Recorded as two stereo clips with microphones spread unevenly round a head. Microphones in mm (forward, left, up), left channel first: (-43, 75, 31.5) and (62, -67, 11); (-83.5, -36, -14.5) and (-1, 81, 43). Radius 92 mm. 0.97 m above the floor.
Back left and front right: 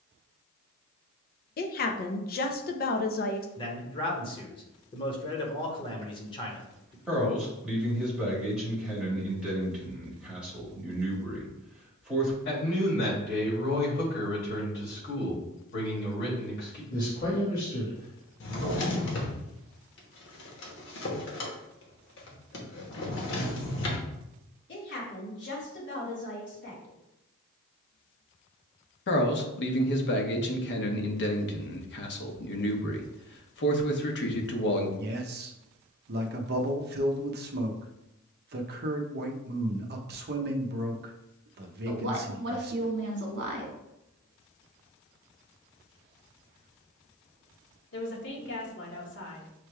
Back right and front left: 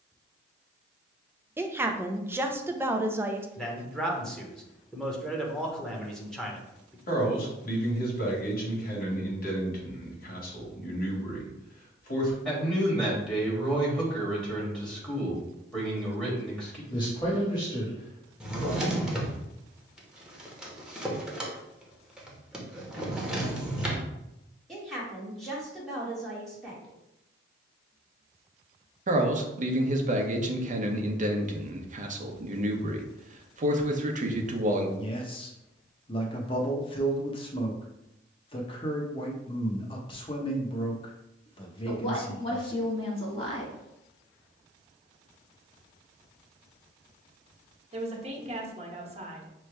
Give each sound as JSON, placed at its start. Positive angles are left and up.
{"t": 1.6, "sound": "a woman speaking", "azimuth_deg": 150, "distance_m": 0.5}
{"t": 3.6, "sound": "a man speaking", "azimuth_deg": -175, "distance_m": 1.0}
{"t": 7.1, "sound": "a man speaking", "azimuth_deg": -140, "distance_m": 1.7}
{"t": 12.4, "sound": "a man speaking", "azimuth_deg": 160, "distance_m": 2.5}
{"t": 16.9, "sound": "a man speaking", "azimuth_deg": 175, "distance_m": 1.2}
{"t": 18.4, "sound": "a drawer", "azimuth_deg": 130, "distance_m": 1.1}
{"t": 24.7, "sound": "a woman speaking", "azimuth_deg": 155, "distance_m": 1.7}
{"t": 29.1, "sound": "a man speaking", "azimuth_deg": 105, "distance_m": 0.9}
{"t": 35.0, "sound": "a man speaking", "azimuth_deg": -80, "distance_m": 0.7}
{"t": 41.9, "sound": "a woman speaking", "azimuth_deg": -75, "distance_m": 1.4}
{"t": 47.9, "sound": "a woman speaking", "azimuth_deg": 110, "distance_m": 1.3}